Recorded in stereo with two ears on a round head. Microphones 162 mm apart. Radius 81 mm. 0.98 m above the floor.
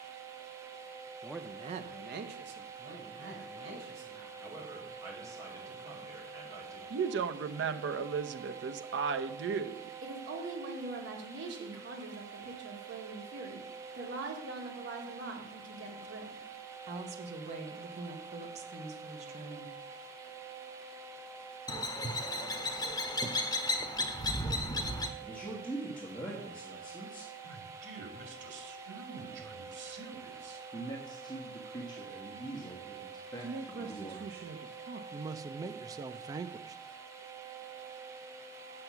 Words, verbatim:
More than that, I'm anxious. More than that, I'm anxious. However, I decided to come here, and I did. You don't remember Elizabeth as I do. It is only when your imagination conjures up the picture of flame and fury that lies beyond the horizon line that you get a thrill. Alice was away, looking at Philip's things for his journey. It is your duty to learn these lessons. My dear Mister Scrooge, are you serious? We next see the creature and weasel with its back to the restitution of the cup, you must admit yourself vanquished.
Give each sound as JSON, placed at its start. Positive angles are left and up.
{"t": 1.2, "sound": "a man speaking", "side_deg": 10, "distance_m": 0.6}
{"t": 2.8, "sound": "a man speaking", "side_deg": -75, "distance_m": 5.0}
{"t": 4.4, "sound": "a man speaking", "side_deg": -20, "distance_m": 3.5}
{"t": 6.9, "sound": "a woman speaking", "side_deg": -70, "distance_m": 0.8}
{"t": 10.0, "sound": "a woman speaking", "side_deg": -70, "distance_m": 2.5}
{"t": 16.9, "sound": "a woman speaking", "side_deg": -35, "distance_m": 1.6}
{"t": 21.7, "sound": "a bird", "side_deg": 20, "distance_m": 0.7}
{"t": 25.2, "sound": "a man speaking", "side_deg": 5, "distance_m": 1.7}
{"t": 27.4, "sound": "a man speaking", "side_deg": -70, "distance_m": 2.5}
{"t": 30.7, "sound": "a man speaking", "side_deg": 25, "distance_m": 1.4}
{"t": 33.4, "sound": "a woman speaking", "side_deg": -60, "distance_m": 0.8}
{"t": 35.1, "sound": "a man speaking", "side_deg": -20, "distance_m": 0.5}